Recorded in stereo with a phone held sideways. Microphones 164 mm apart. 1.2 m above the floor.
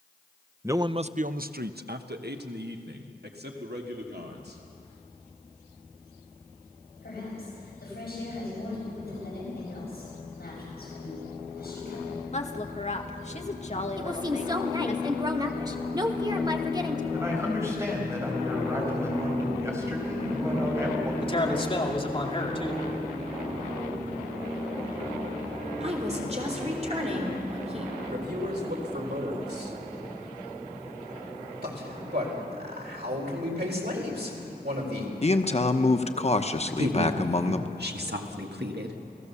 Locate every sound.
0.6 s a man speaking: 15° right (ahead or behind), 0.6 m; by 4.6 s 80° right, 3 m
7.0 s a woman speaking: 70° left (ahead or behind), 7 m
12.3 s a woman speaking: 45° left (ahead or behind), 1.7 m
14.0 s a woman speaking: 25° right (ahead or behind), 1.7 m
17.1 s a man speaking: 15° right (ahead or behind), 5.5 m
21.2 s a man speaking: 35° left (ahead or behind), 2.5 m
25.8 s a woman speaking: 40° right (ahead or behind), 4 m
28.1 s a man speaking: 70° right (ahead or behind), 4 m
31.6 s a man speaking: 85° right, 4.5 m
35.2 s a man speaking: 40° left (ahead or behind), 1.1 m
36.7 s a woman speaking: 85° right, 1.7 m